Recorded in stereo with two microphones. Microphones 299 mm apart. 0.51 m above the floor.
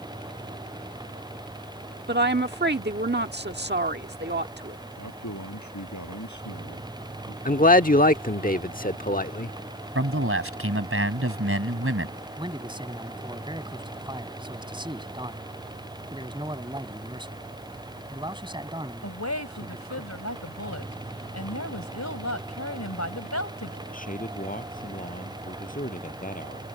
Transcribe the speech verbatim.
But I am afraid they were not so sorry as they ought to have. After lunch, we got on snow. I'm glad you like them, David said politely. From the left came a band of men and women. Wendy was sitting on the floor very close to the fire so as to see to Donna, for there was no other light in the nursery. And while she sat Donna, away flew the fiddler like a bullet, and there was ill luck carrying him by the belt again. The shaded walks and lawns were deserted at that hour.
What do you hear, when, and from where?
2.1 s a woman speaking: 35° right (ahead or behind)
5.0 s a man speaking: 70° left (ahead or behind)
7.5 s a man speaking: 30° left (ahead or behind)
9.9 s a man speaking: 45° right (ahead or behind)
12.4 s a man speaking: 15° right (ahead or behind)
19.0 s a woman speaking: 60° left (ahead or behind)
23.9 s a man speaking: 25° left (ahead or behind)